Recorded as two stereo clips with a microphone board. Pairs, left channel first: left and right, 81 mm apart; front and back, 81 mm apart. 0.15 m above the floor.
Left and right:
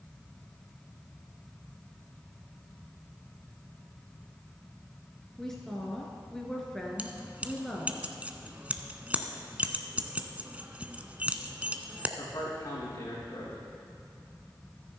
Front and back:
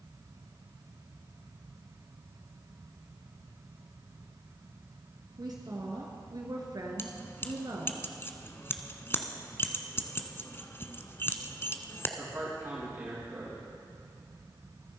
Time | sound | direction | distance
5.4 | a woman speaking | 175° left | 2.5 m
7.0 | keys jangling | 30° right | 0.8 m
12.2 | a man speaking | 125° left | 5.5 m